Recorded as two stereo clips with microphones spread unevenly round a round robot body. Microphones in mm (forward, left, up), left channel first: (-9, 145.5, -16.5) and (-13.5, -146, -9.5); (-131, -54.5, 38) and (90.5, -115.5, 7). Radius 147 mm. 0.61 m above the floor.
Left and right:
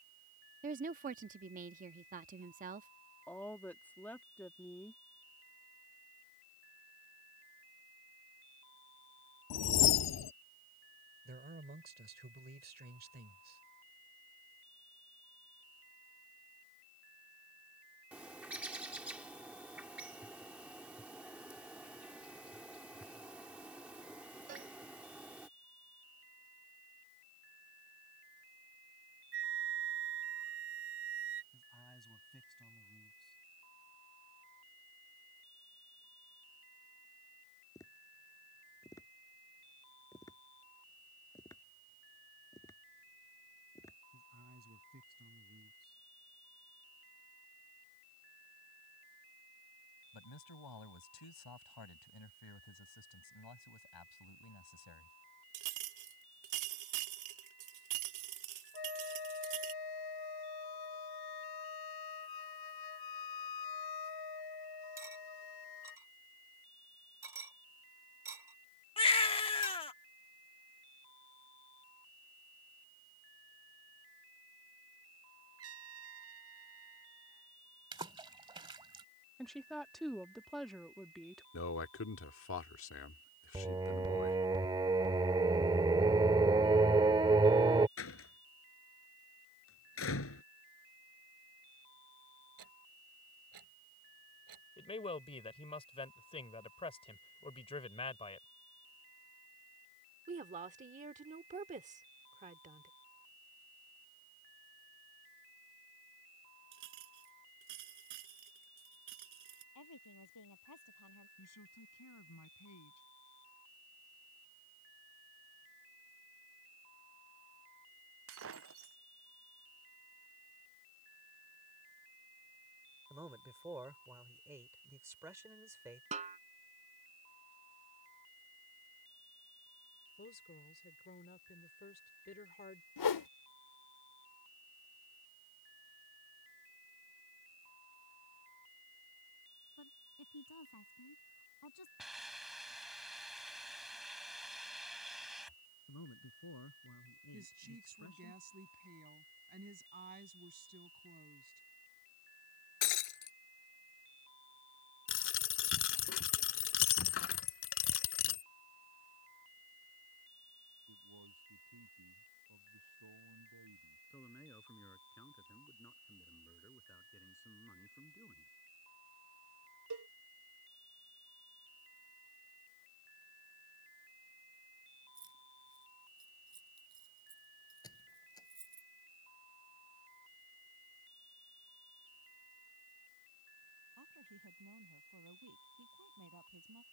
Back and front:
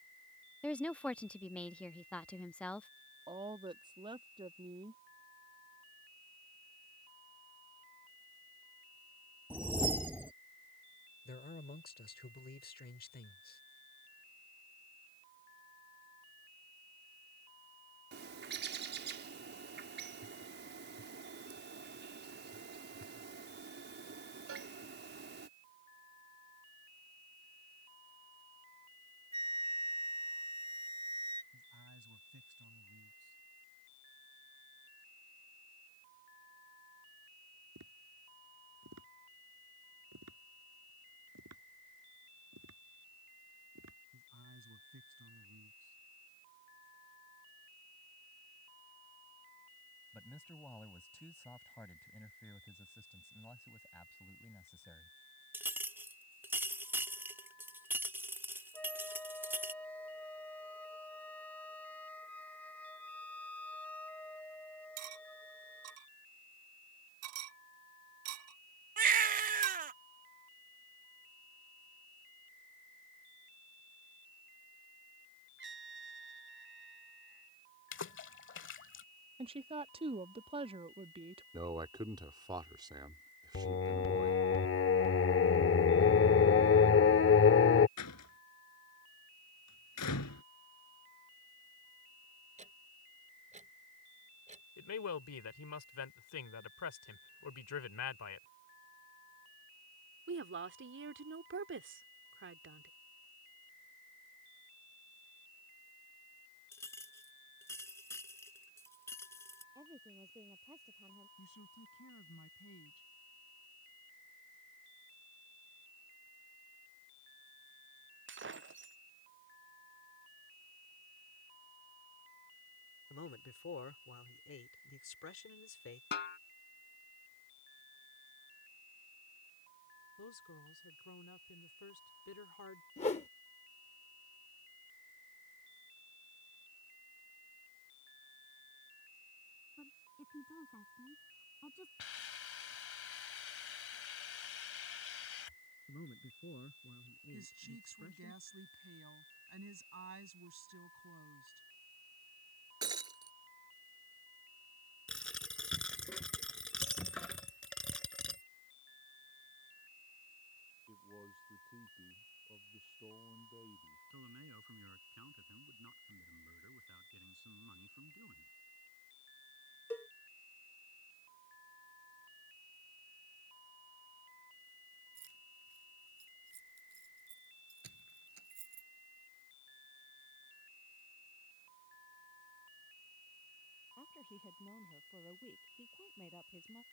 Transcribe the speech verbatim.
There is no fortune to be made here, he thought to himself. All that's left of me. There are amongst us who believe strange things. His eyes were fixed on the roofs. His eyes were fixed on the roofs. But Mister Waller was too soft-hearted to interfere with his assistants unless it was absolutely necessary. And she thought, too, of the pleasure it would be to... No, I couldn't have fought her, Sam, if she'd been delayed. It may well be that he must vent the thing that oppressed him, or be driven mad by it. We have lost a year to no purpose, cried Dante. Everything was being oppressed upon her. You shall take care of my page. A moment before, while he ate, the expression in his face... Those girls had grown up in the first bitter hard... If he does ask me, I'll just... A moment before, while he ate... His cheeks were ghastly pale, and his eyes were still closed. It was the tepee of the stolen baby. Tolomeo, from your account of him, would not commit a murder without getting some money from doing it. After he had known her for a week, he quite made up his mind.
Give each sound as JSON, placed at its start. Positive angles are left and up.
{"t": 0.6, "sound": "a woman speaking", "azimuth_deg": -100}
{"t": 3.3, "sound": "a woman speaking", "azimuth_deg": 15}
{"t": 9.5, "sound": "a whoosh", "azimuth_deg": 65}
{"t": 11.2, "sound": "a man speaking", "azimuth_deg": -150}
{"t": 18.1, "sound": "a bird", "azimuth_deg": -5}
{"t": 24.5, "sound": "a cowbell", "azimuth_deg": -30}
{"t": 29.3, "sound": "a flute", "azimuth_deg": -130}
{"t": 31.5, "sound": "a man speaking", "azimuth_deg": 0}
{"t": 37.8, "sound": "tapping", "azimuth_deg": 10}
{"t": 44.1, "sound": "a man speaking", "azimuth_deg": -35}
{"t": 50.1, "sound": "a man speaking", "azimuth_deg": 80}
{"t": 55.5, "sound": "a clink", "azimuth_deg": -90}
{"t": 58.7, "sound": "a flute", "azimuth_deg": 80}
{"t": 65.0, "sound": "cutlery clinking", "azimuth_deg": -10}
{"t": 69.0, "sound": "a baby crying", "azimuth_deg": 20}
{"t": 75.6, "sound": "a trumpet", "azimuth_deg": -50}
{"t": 77.9, "sound": "a splash", "azimuth_deg": -165}
{"t": 79.4, "sound": "a woman speaking", "azimuth_deg": 5}
{"t": 81.5, "sound": "a man speaking", "azimuth_deg": 55}
{"t": 83.5, "sound": "singing", "azimuth_deg": -165}
{"t": 88.0, "sound": "a door slam", "azimuth_deg": 130}
{"t": 92.6, "sound": "ticking", "azimuth_deg": -75}
{"t": 94.8, "sound": "a man speaking", "azimuth_deg": 160}
{"t": 100.3, "sound": "a woman speaking", "azimuth_deg": -25}
{"t": 106.7, "sound": "a clink", "azimuth_deg": -120}
{"t": 109.8, "sound": "a woman speaking", "azimuth_deg": 65}
{"t": 111.4, "sound": "a woman speaking", "azimuth_deg": 120}
{"t": 118.3, "sound": "breaking glass", "azimuth_deg": -45}
{"t": 123.1, "sound": "a man speaking", "azimuth_deg": -170}
{"t": 126.1, "sound": "a snare drum", "azimuth_deg": -155}
{"t": 130.2, "sound": "a woman speaking", "azimuth_deg": 145}
{"t": 133.0, "sound": "a whoosh", "azimuth_deg": 95}
{"t": 139.8, "sound": "a woman speaking", "azimuth_deg": 80}
{"t": 142.0, "sound": "a hiss", "azimuth_deg": 180}
{"t": 145.9, "sound": "a man speaking", "azimuth_deg": 110}
{"t": 147.3, "sound": "a woman speaking", "azimuth_deg": -35}
{"t": 152.8, "sound": "breaking glass", "azimuth_deg": 60}
{"t": 155.1, "sound": "a dropped coin", "azimuth_deg": 90}
{"t": 160.9, "sound": "a man speaking", "azimuth_deg": -105}
{"t": 164.1, "sound": "a man speaking", "azimuth_deg": 10}
{"t": 169.9, "sound": "a cowbell", "azimuth_deg": -110}
{"t": 175.2, "sound": "keys jangling", "azimuth_deg": -15}
{"t": 177.8, "sound": "a squeak", "azimuth_deg": 10}
{"t": 184.0, "sound": "a woman speaking", "azimuth_deg": -110}